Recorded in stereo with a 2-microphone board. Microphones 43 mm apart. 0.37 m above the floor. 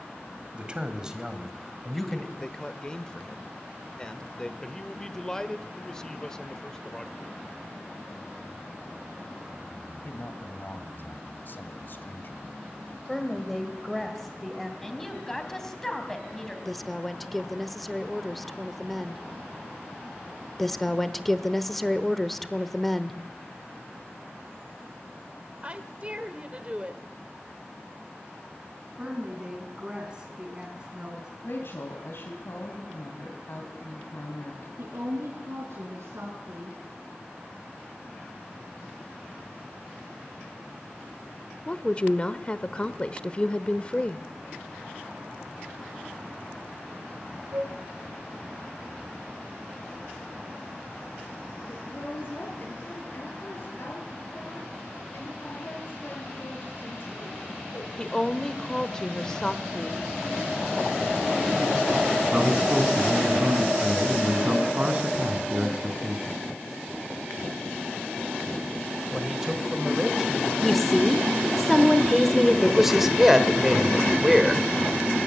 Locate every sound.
0.5 s a man speaking: 25° right (ahead or behind), 2.5 m; by 2.3 s 10° left (ahead or behind), 2.5 m
2.4 s a man speaking: 15° left (ahead or behind), 1.0 m
4.6 s a man speaking: 15° left (ahead or behind), 1.0 m
10.0 s a man speaking: 50° left (ahead or behind), 2 m
13.1 s a woman speaking: 5° left (ahead or behind), 1.8 m
14.8 s a woman speaking: 10° left (ahead or behind), 3 m
16.6 s a woman speaking: 5° left (ahead or behind), 1.0 m
20.6 s a woman speaking: 5° left (ahead or behind), 0.9 m
25.6 s a woman speaking: 30° right (ahead or behind), 1.3 m
29.0 s a woman speaking: 15° right (ahead or behind), 4 m
31.4 s a woman speaking: 65° left (ahead or behind), 2.5 m
34.8 s a woman speaking: 80° right, 4.5 m
41.7 s a woman speaking: 25° left (ahead or behind), 0.9 m
47.5 s a flute: 80° right, 8.5 m
51.7 s a woman speaking: 50° left (ahead or behind), 7 m
58.0 s a woman speaking: 15° left (ahead or behind), 1.0 m
62.3 s a man speaking: 35° right (ahead or behind), 3 m
69.1 s a man speaking: 10° right (ahead or behind), 1.9 m
70.6 s a woman speaking: 5° left (ahead or behind), 1.4 m
72.7 s a man speaking: 5° right (ahead or behind), 1.6 m